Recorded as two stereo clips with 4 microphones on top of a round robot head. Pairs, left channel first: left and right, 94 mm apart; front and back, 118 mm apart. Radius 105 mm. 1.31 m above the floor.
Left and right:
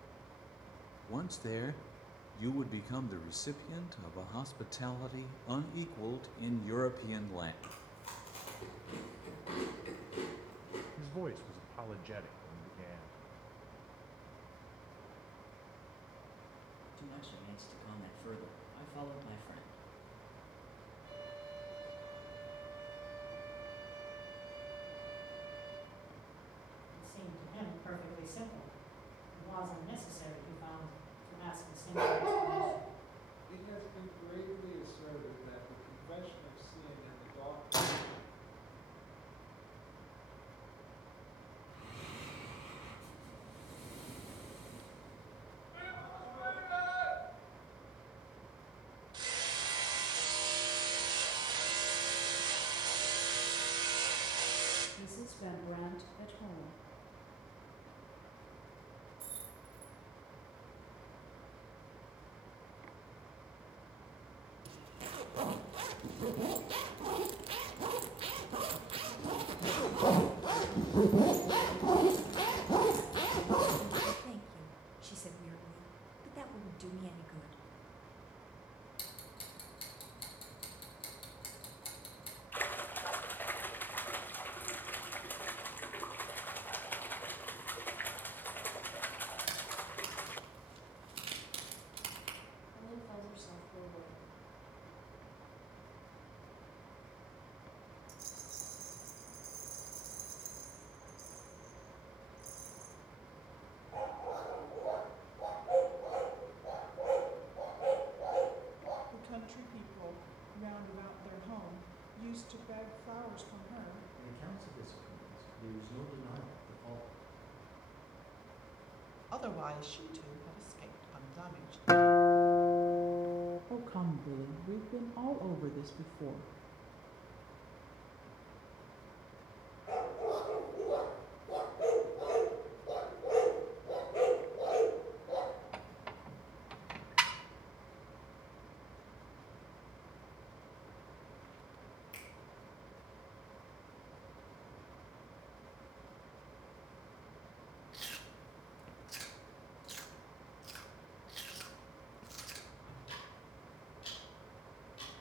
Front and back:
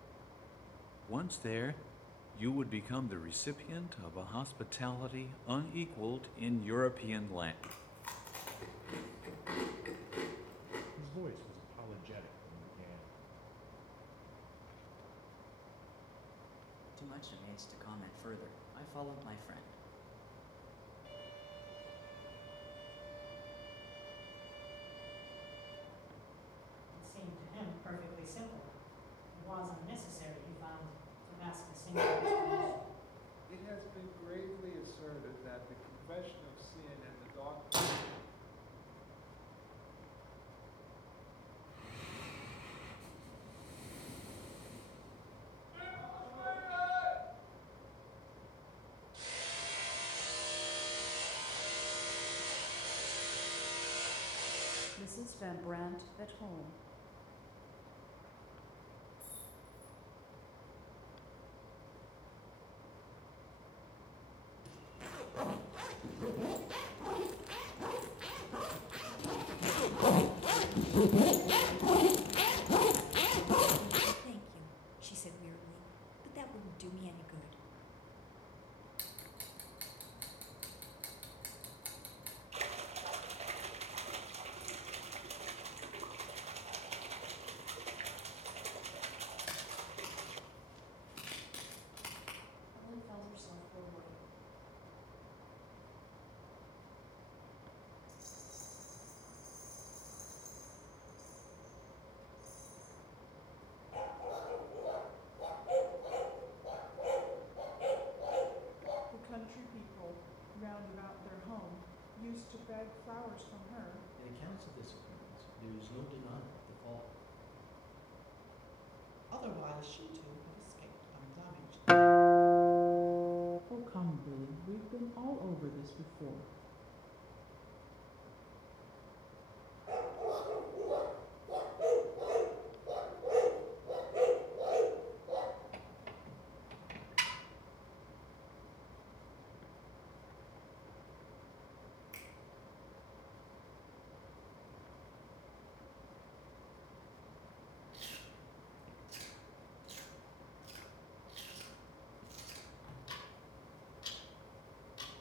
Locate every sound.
1.1 s a man speaking: 65° left, 0.7 m
7.6 s chewing: 75° left, 1.8 m
11.0 s a man speaking: 170° right, 0.6 m
17.0 s a man speaking: 60° left, 1.6 m
21.1 s a violin: 15° right, 2.5 m
26.9 s a man speaking: 110° left, 8.5 m
31.9 s a dog barking: 5° left, 2.5 m
33.5 s a man speaking: 75° left, 2.5 m
37.7 s a gunshot: 130° left, 1.4 m
41.6 s breathing: 85° left, 7 m
45.7 s a shout: 125° left, 8.5 m
49.1 s hammering: 120° right, 1.2 m
55.0 s a woman speaking: 70° left, 1.0 m
59.2 s keys jangling: 75° right, 1.3 m
64.7 s a zipper: 95° right, 0.8 m
69.2 s a zipper: 30° left, 0.5 m
74.2 s a woman speaking: 5° right, 1.3 m
79.0 s ticking: 105° left, 2.5 m
82.5 s a splash: 160° left, 0.6 m
89.4 s a crack: 85° right, 2.5 m
92.7 s a woman speaking: 110° left, 8.5 m
98.1 s a rattle: 85° right, 0.9 m
103.9 s a dog barking: 25° left, 1.8 m
109.1 s a woman speaking: 75° right, 1.8 m
114.2 s a man speaking: 30° right, 1.9 m
119.3 s a woman speaking: 170° right, 2.0 m
121.9 s a guitar: 75° left, 0.6 m
123.7 s a woman speaking: 115° right, 0.8 m
129.9 s a dog barking: 130° left, 2 m
135.7 s a squeak: 165° right, 0.6 m
142.1 s a finger snap: 120° left, 2.5 m
147.9 s chewing: straight behind, 0.9 m
152.8 s ticking: 50° left, 2.5 m